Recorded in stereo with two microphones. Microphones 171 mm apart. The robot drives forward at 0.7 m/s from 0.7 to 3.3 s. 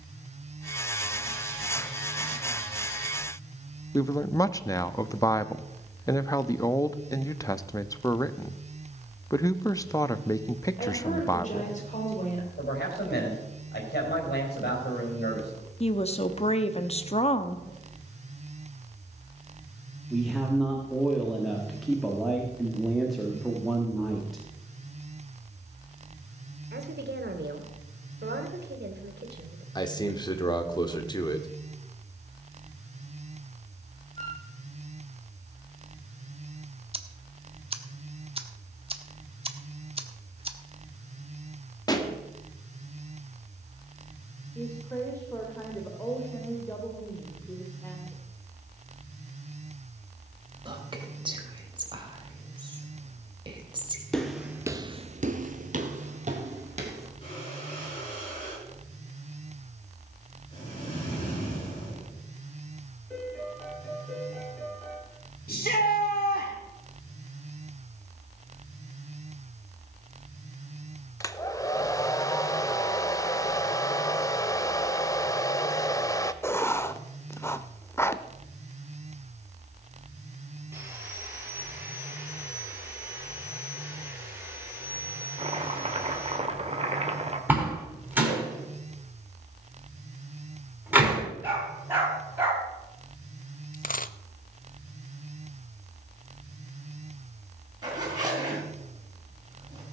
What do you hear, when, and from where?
3.9 s a man speaking: 20° left (ahead or behind), 0.5 m
10.8 s a woman speaking: 45° left (ahead or behind), 3 m
12.6 s a man speaking: 70° left (ahead or behind), 3.5 m
15.8 s a woman speaking: 35° left (ahead or behind), 0.9 m
20.1 s a man speaking: centre (ahead or behind), 1.6 m
26.7 s a woman speaking: 75° right (ahead or behind), 2.0 m
29.8 s a man speaking: 25° left (ahead or behind), 1.3 m
34.2 s a flute: 30° left (ahead or behind), 8 m
36.9 s ticking: 35° right (ahead or behind), 1.0 m
41.9 s a pop: 25° left (ahead or behind), 1.5 m
44.5 s a woman speaking: 15° left (ahead or behind), 2 m
50.6 s whispering: 30° right (ahead or behind), 3 m
54.1 s footsteps: 5° left (ahead or behind), 1.3 m; by 57.1 s 40° right (ahead or behind), 2.5 m
57.2 s breathing: 30° left (ahead or behind), 6.5 m
63.1 s a piano: 5° left (ahead or behind), 5 m
65.5 s a shout: 60° left (ahead or behind), 1.6 m
71.2 s a hair dryer: 20° left (ahead or behind), 0.5 m
76.4 s writing: 15° left (ahead or behind), 0.6 m
80.7 s sawing: 15° right (ahead or behind), 3 m
85.4 s chopping: 35° right (ahead or behind), 1.4 m
87.5 s a door slam: 10° right (ahead or behind), 4 m
91.4 s a dog barking: 10° right (ahead or behind), 6 m
93.7 s a dropped coin: 50° left (ahead or behind), 0.5 m
97.8 s a zipper: 25° right (ahead or behind), 4 m